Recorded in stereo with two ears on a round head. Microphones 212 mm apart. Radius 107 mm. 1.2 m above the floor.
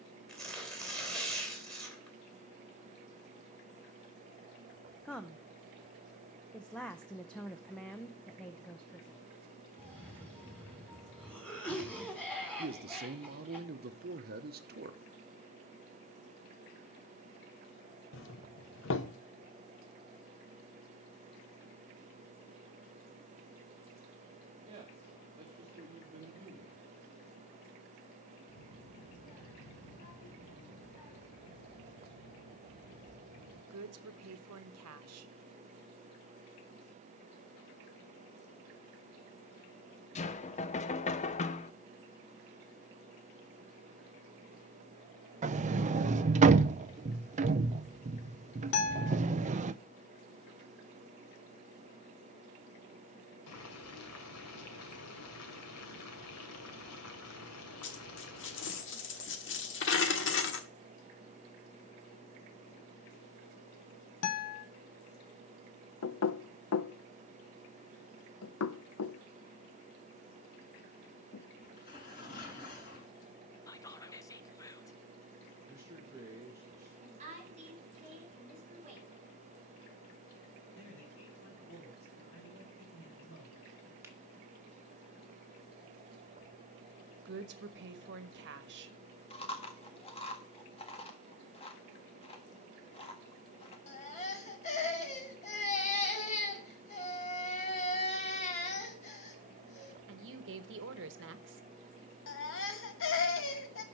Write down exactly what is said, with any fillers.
Come. This last in a tone of command that made the ghost bristle. He is the same modeling of the forehead as Torf. Yeah, that's just what we've been doing. Goods were paid for in cash. Goods were paid for in cash. And you gave the orders, Max.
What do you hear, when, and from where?
0.3 s tearing paper: 5° left (ahead or behind), 3 m
5.0 s a woman speaking: 5° left (ahead or behind), 0.6 m
9.8 s a cough: 5° left (ahead or behind), 4 m
12.6 s a man speaking: 40° right (ahead or behind), 1.1 m
18.1 s a doorbell: 55° left (ahead or behind), 0.9 m
24.6 s a man speaking: 25° right (ahead or behind), 2 m
28.5 s a child speaking: 40° left (ahead or behind), 3 m
33.7 s a woman speaking: 70° right (ahead or behind), 1.1 m
40.1 s knocking: 30° left (ahead or behind), 0.6 m
45.4 s a sliding door: 30° right (ahead or behind), 0.6 m
48.7 s a guitar: 65° left (ahead or behind), 2.5 m
53.5 s boiling: 70° left (ahead or behind), 2 m
57.8 s a dropped coin: 55° left (ahead or behind), 1.3 m
64.2 s a guitar: 70° left (ahead or behind), 0.8 m
66.0 s knocking: 60° left (ahead or behind), 0.6 m
71.6 s tearing paper: 35° left (ahead or behind), 5.5 m
73.7 s whispering: 15° left (ahead or behind), 0.6 m
75.7 s a man speaking: 15° right (ahead or behind), 1.9 m
77.0 s a woman speaking: 30° right (ahead or behind), 5.5 m
80.8 s a man speaking: 60° left (ahead or behind), 4.5 m
84.0 s a finger snap: 10° right (ahead or behind), 1.5 m
87.2 s a woman speaking: 45° right (ahead or behind), 1.3 m
89.3 s chewing: 25° left (ahead or behind), 1.6 m
93.9 s a baby crying: 30° left (ahead or behind), 1.6 m
100.1 s a woman speaking: 55° right (ahead or behind), 1.1 m
102.3 s a baby crying: 55° left (ahead or behind), 1.2 m